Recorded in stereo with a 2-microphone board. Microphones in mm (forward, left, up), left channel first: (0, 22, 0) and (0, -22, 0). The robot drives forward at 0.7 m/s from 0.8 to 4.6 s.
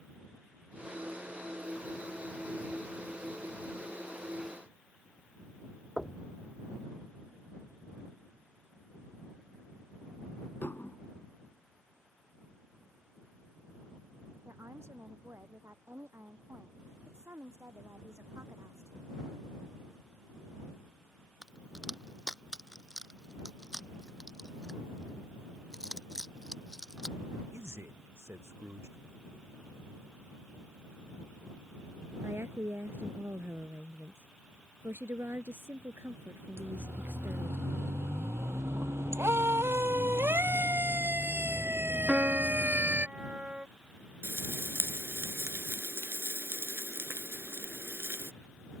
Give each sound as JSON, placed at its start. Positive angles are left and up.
{"t": 6.0, "sound": "knocking", "side_deg": 0}
{"t": 10.6, "sound": "dishes clattering", "side_deg": 55}
{"t": 14.4, "sound": "a woman speaking", "side_deg": -80}
{"t": 21.4, "sound": "a crack", "side_deg": -10}
{"t": 27.5, "sound": "a man speaking", "side_deg": -75}
{"t": 32.2, "sound": "a woman speaking", "side_deg": -70}
{"t": 36.6, "sound": "a siren", "side_deg": -80}
{"t": 42.1, "sound": "a piano", "side_deg": -30}
{"t": 44.2, "sound": "frying", "side_deg": -70}